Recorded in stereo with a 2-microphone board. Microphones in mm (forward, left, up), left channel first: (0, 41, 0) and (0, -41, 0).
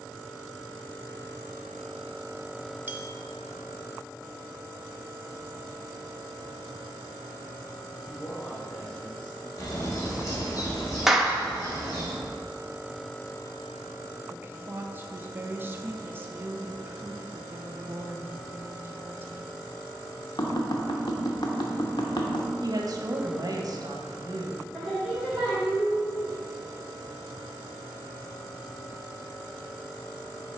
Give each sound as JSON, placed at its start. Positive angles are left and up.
{"t": 2.9, "sound": "a bell", "side_deg": -25, "distance_m": 0.7}
{"t": 8.1, "sound": "a woman speaking", "side_deg": 20, "distance_m": 2.5}
{"t": 9.6, "sound": "a bird", "side_deg": 45, "distance_m": 1.8}
{"t": 11.1, "sound": "a clap", "side_deg": -5, "distance_m": 0.8}
{"t": 14.3, "sound": "a woman speaking", "side_deg": -25, "distance_m": 0.6}
{"t": 20.4, "sound": "tapping", "side_deg": 60, "distance_m": 0.8}
{"t": 22.6, "sound": "a woman speaking", "side_deg": -50, "distance_m": 0.8}
{"t": 24.7, "sound": "singing", "side_deg": -5, "distance_m": 2.5}